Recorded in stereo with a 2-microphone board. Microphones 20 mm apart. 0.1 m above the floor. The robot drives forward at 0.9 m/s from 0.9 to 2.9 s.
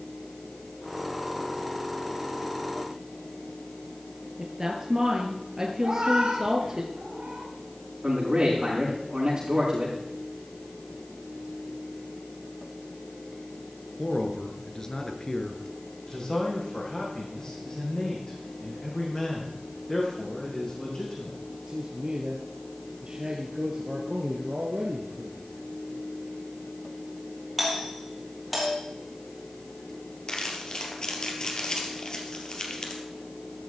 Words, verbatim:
If that's mine, I feel so exalted. From the grave, Heinrich, or next door to it. Moreover, it does not appear. Desire for happiness is innate in every man. Therefore, it is legitimate. It seems to me that the shaggy coats of our ponies are already free.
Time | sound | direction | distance
4.4 | a woman speaking | 25° right (ahead or behind) | 2 m
5.8 | a cat meowing | 70° right (ahead or behind) | 5.5 m
8.0 | a man speaking | 50° right (ahead or behind) | 7 m
14.0 | a man speaking | 30° left (ahead or behind) | 1.5 m
16.1 | a man speaking | 35° left (ahead or behind) | 6.5 m
21.7 | a man speaking | 50° right (ahead or behind) | 1.8 m
27.6 | a doorbell | 5° right (ahead or behind) | 4.5 m
30.3 | crumpling | 35° left (ahead or behind) | 2.5 m